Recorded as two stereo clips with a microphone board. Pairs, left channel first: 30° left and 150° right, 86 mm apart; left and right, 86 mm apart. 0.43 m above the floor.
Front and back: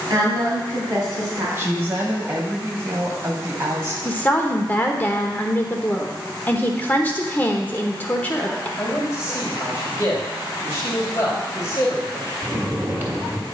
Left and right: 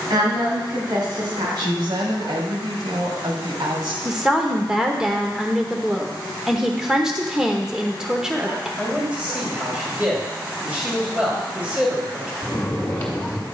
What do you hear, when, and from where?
0.1 s a woman speaking: 115° right, 3 m
1.6 s a woman speaking: 95° right, 2.0 m
4.0 s a woman speaking: 15° right, 0.9 m
8.8 s a man speaking: 20° right, 1.9 m
12.4 s snoring: 150° left, 1.7 m